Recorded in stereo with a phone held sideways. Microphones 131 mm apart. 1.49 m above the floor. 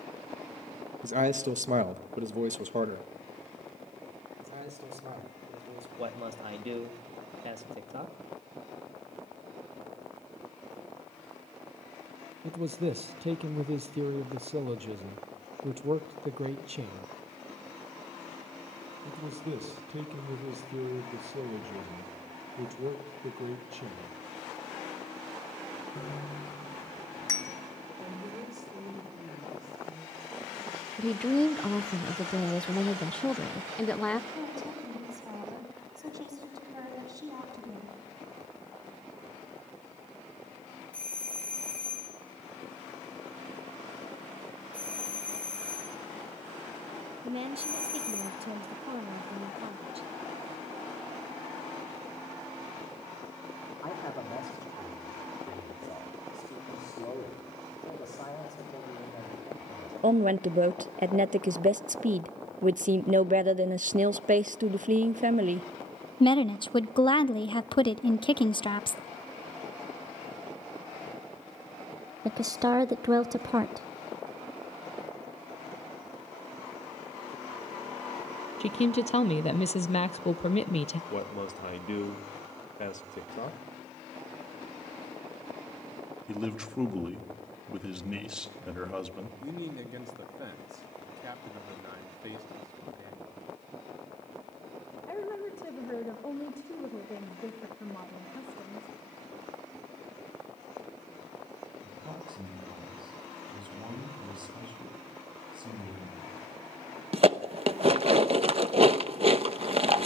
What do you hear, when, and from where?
1.0 s a man speaking: 75° right (ahead or behind), 1.3 m
4.4 s a man speaking: 60° right (ahead or behind), 4.5 m
6.0 s a man speaking: 55° right (ahead or behind), 2 m
12.4 s a man speaking: 55° right (ahead or behind), 1.0 m
19.1 s a man speaking: 55° right (ahead or behind), 1.9 m
25.9 s a bicycle bell: 25° left (ahead or behind), 3.5 m
28.0 s a woman speaking: 30° right (ahead or behind), 5 m
31.0 s a woman speaking: 10° left (ahead or behind), 0.9 m
34.3 s a woman speaking: 30° right (ahead or behind), 10 m
40.9 s a doorbell: 10° left (ahead or behind), 7 m
47.2 s a woman speaking: 50° right (ahead or behind), 1.6 m
53.8 s a man speaking: 30° left (ahead or behind), 4 m
60.0 s a woman speaking: 80° right, 0.6 m
66.2 s a woman speaking: 40° left (ahead or behind), 0.6 m
72.2 s a woman speaking: 30° right (ahead or behind), 0.7 m
78.6 s a woman speaking: 55° left (ahead or behind), 0.9 m
81.1 s a man speaking: 70° left (ahead or behind), 1.6 m
86.3 s a man speaking: 5° right (ahead or behind), 2 m
89.4 s a man speaking: 25° right (ahead or behind), 2 m
95.1 s a woman speaking: 20° left (ahead or behind), 2.5 m
101.8 s a man speaking: 40° right (ahead or behind), 8.5 m
107.1 s dishes clattering: 50° right (ahead or behind), 1.0 m